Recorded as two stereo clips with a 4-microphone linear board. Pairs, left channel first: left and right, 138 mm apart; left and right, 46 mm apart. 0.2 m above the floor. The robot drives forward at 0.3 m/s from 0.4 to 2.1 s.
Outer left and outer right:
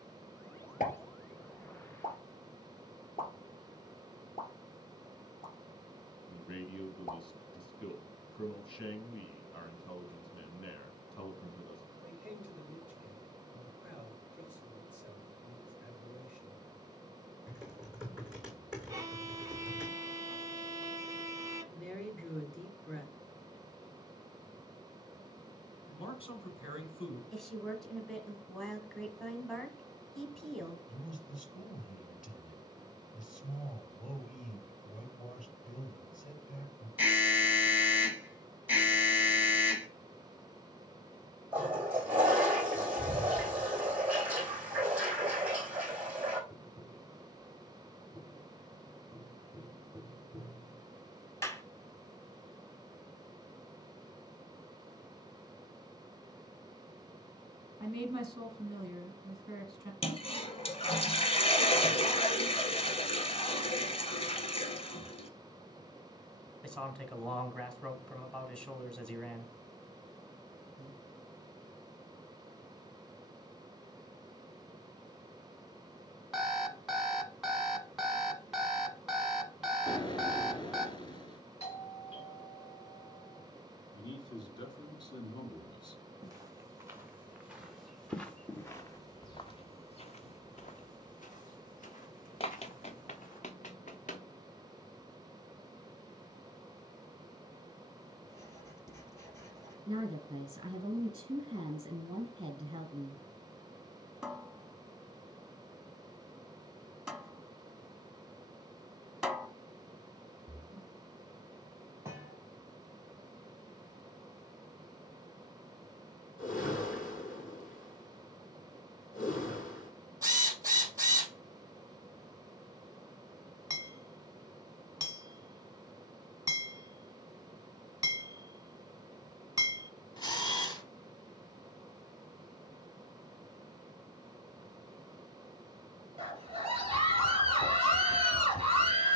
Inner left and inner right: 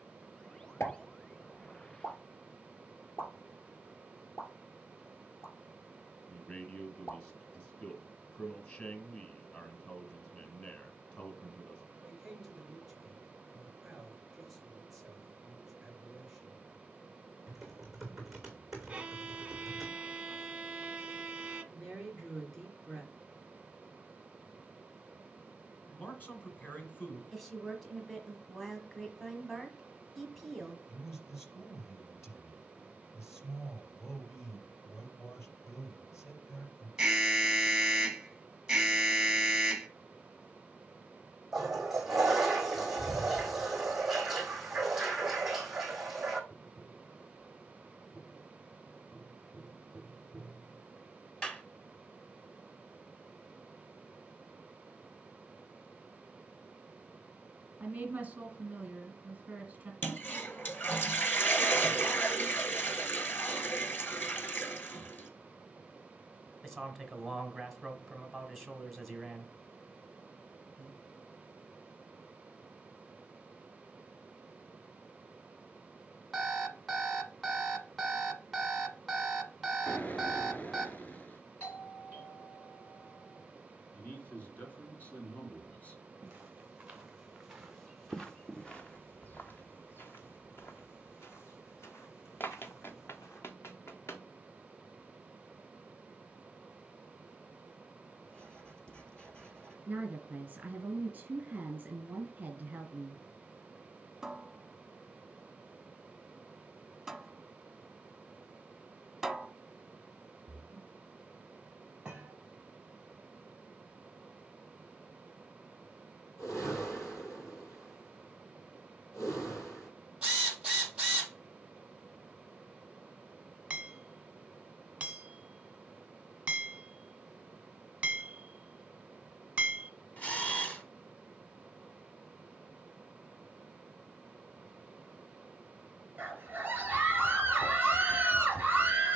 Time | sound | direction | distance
0.8 | a pop | 75° left (ahead or behind) | 1.5 m
6.3 | a man speaking | 40° left (ahead or behind) | 2 m
12.0 | a man speaking | 10° right (ahead or behind) | 4 m
17.5 | typing on a keyboard | 5° right (ahead or behind) | 3.5 m
18.9 | a violin | 25° right (ahead or behind) | 0.6 m
21.7 | a woman speaking | centre (ahead or behind) | 3 m
25.9 | a man speaking | 45° left (ahead or behind) | 2 m
27.3 | a woman speaking | 5° left (ahead or behind) | 1.2 m
30.9 | a man speaking | 70° left (ahead or behind) | 4 m
37.0 | an alarm | 10° right (ahead or behind) | 1.3 m
41.5 | a toilet flushing | 10° right (ahead or behind) | 3.5 m
46.5 | tapping | 20° left (ahead or behind) | 1.6 m
51.4 | a clap | 20° left (ahead or behind) | 0.8 m
57.8 | a woman speaking | 30° right (ahead or behind) | 1.7 m
60.0 | a toilet flushing | 45° left (ahead or behind) | 1.0 m
66.6 | a man speaking | 5° left (ahead or behind) | 1.5 m
70.8 | breathing | 30° right (ahead or behind) | 1.2 m
76.3 | an alarm clock | centre (ahead or behind) | 1.0 m
79.9 | an explosion | 35° left (ahead or behind) | 0.9 m
81.6 | a doorbell | 45° left (ahead or behind) | 2.5 m
83.9 | a man speaking | 30° left (ahead or behind) | 2.5 m
86.2 | footsteps | 25° right (ahead or behind) | 1.9 m
92.4 | running footsteps | 45° left (ahead or behind) | 0.8 m
98.3 | writing | 20° left (ahead or behind) | 2 m
99.9 | a woman speaking | 30° right (ahead or behind) | 1.1 m
104.2 | a cupboard door | 5° right (ahead or behind) | 0.7 m
110.5 | a splash | 60° right (ahead or behind) | 0.8 m
112.0 | a thud | 20° right (ahead or behind) | 2.5 m
116.4 | a whoosh | 75° left (ahead or behind) | 4 m
120.2 | a drill | 25° right (ahead or behind) | 3 m
123.7 | hammering | 25° right (ahead or behind) | 1.2 m
130.2 | a camera shutter | 30° left (ahead or behind) | 1.1 m
136.2 | a scream | 40° right (ahead or behind) | 3.5 m